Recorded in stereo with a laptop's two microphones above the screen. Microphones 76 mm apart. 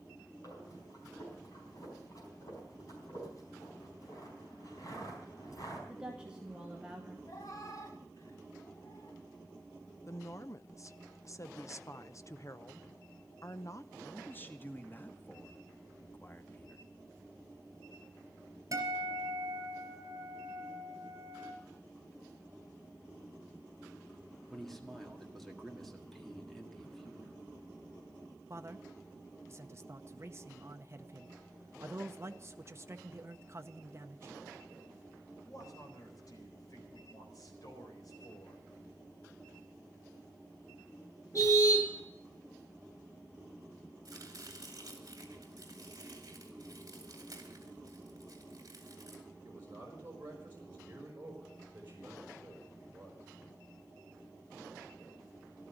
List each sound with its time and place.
0.4 s breathing: 55° left (ahead or behind), 4.5 m
5.9 s a woman speaking: 10° right (ahead or behind), 1.9 m
7.2 s a cat meowing: 55° left (ahead or behind), 1.7 m
10.1 s a woman speaking: 45° left (ahead or behind), 0.5 m
14.0 s a man speaking: 25° left (ahead or behind), 1.6 m
18.7 s a guitar: 45° right (ahead or behind), 3.5 m
24.5 s a man speaking: 5° left (ahead or behind), 1.6 m
28.5 s a man speaking: 35° right (ahead or behind), 0.8 m
35.5 s a man speaking: 60° left (ahead or behind), 4 m
41.3 s a car horn: 50° left (ahead or behind), 7 m
44.0 s chopping: 50° right (ahead or behind), 2.5 m
49.5 s a man speaking: 30° right (ahead or behind), 5.5 m